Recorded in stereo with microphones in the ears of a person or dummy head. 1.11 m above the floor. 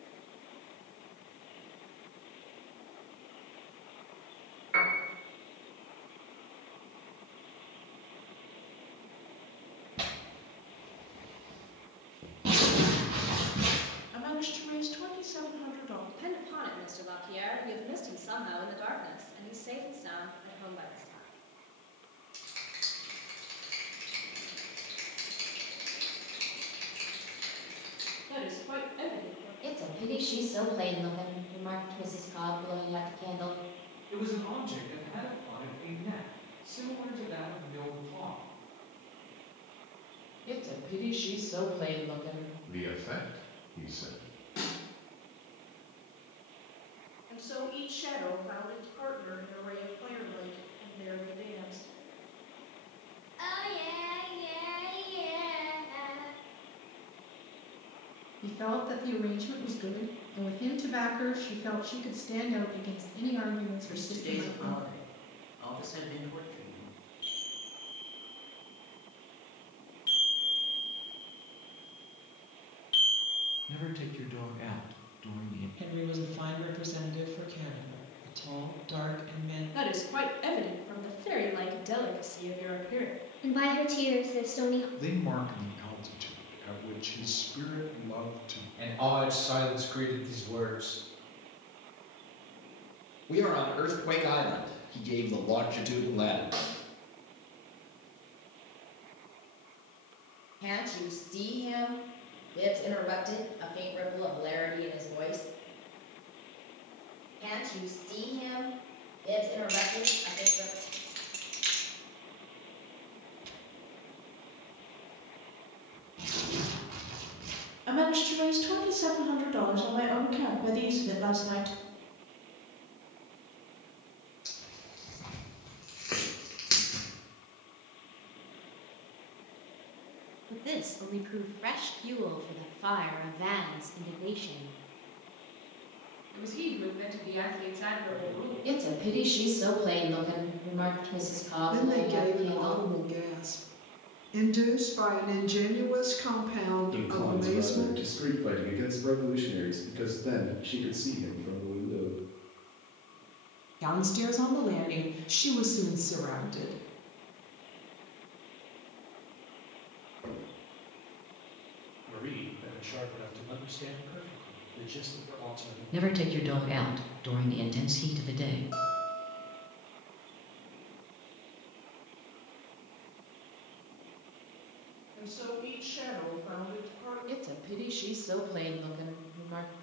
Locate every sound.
4.7 s a piano: 65° right (ahead or behind), 1.6 m
10.0 s tearing paper: 25° right (ahead or behind), 0.5 m
14.1 s a woman speaking: 60° left (ahead or behind), 0.9 m
16.1 s a woman speaking: 45° right (ahead or behind), 0.8 m
22.3 s a finger snap: 70° right (ahead or behind), 1.8 m
28.3 s a woman speaking: 50° right (ahead or behind), 1.5 m
29.6 s a woman speaking: 5° right (ahead or behind), 1.5 m
34.1 s a man speaking: 35° right (ahead or behind), 2 m
40.5 s a woman speaking: 5° left (ahead or behind), 1.3 m
42.7 s a man speaking: centre (ahead or behind), 0.7 m
44.6 s a snare drum: 50° left (ahead or behind), 1.7 m
47.3 s a woman speaking: 45° left (ahead or behind), 1.2 m
53.4 s singing: 65° left (ahead or behind), 1.8 m
58.4 s a woman speaking: 20° left (ahead or behind), 1.1 m
63.8 s a man speaking: 70° left (ahead or behind), 1.4 m
67.2 s a chime: 20° left (ahead or behind), 1.3 m
73.7 s a man speaking: 35° left (ahead or behind), 0.7 m
75.8 s a woman speaking: 40° right (ahead or behind), 0.8 m
79.7 s a woman speaking: 70° left (ahead or behind), 1.0 m
83.4 s a woman speaking: 45° left (ahead or behind), 0.6 m
85.0 s a man speaking: 40° left (ahead or behind), 0.8 m
88.8 s a man speaking: 20° right (ahead or behind), 1.9 m
93.3 s a man speaking: 60° left (ahead or behind), 0.9 m
96.5 s a snare drum: 25° right (ahead or behind), 0.6 m
100.6 s a woman speaking: 60° left (ahead or behind), 0.7 m
107.4 s a woman speaking: 35° right (ahead or behind), 2 m
109.7 s keys jangling: 60° right (ahead or behind), 0.6 m
113.4 s tearing paper: 55° right (ahead or behind), 0.6 m
117.9 s a woman speaking: 40° right (ahead or behind), 0.8 m
124.5 s tearing paper: 15° left (ahead or behind), 0.7 m
130.5 s a woman speaking: 65° right (ahead or behind), 0.6 m
136.3 s a woman speaking: 85° right, 1.6 m
138.6 s a woman speaking: 65° right (ahead or behind), 2 m
141.7 s a woman speaking: 70° right (ahead or behind), 0.7 m
146.9 s a man speaking: 35° right (ahead or behind), 1.2 m
153.8 s a woman speaking: 80° left, 1.0 m
160.2 s a crack: 30° right (ahead or behind), 1.9 m
162.1 s a man speaking: 40° right (ahead or behind), 1.3 m
165.9 s a man speaking: 10° right (ahead or behind), 0.8 m
168.7 s a guitar: 55° left (ahead or behind), 0.9 m
175.2 s a woman speaking: 30° right (ahead or behind), 2 m
177.3 s a woman speaking: 70° right (ahead or behind), 0.7 m